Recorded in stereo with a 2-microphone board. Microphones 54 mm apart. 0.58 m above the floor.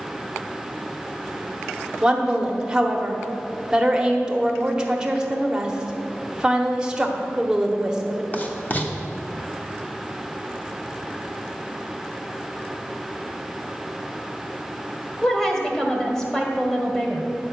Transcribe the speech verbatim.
One bullet, however, better aimed or more treacherous than the rest, finally struck the will-o'-the-wisp. What has become of that spiteful little beggar?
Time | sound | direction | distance
2.0 | a woman speaking | 15° right (ahead or behind) | 1.2 m
8.3 | writing | 30° left (ahead or behind) | 0.9 m
15.2 | a woman speaking | 15° left (ahead or behind) | 1.8 m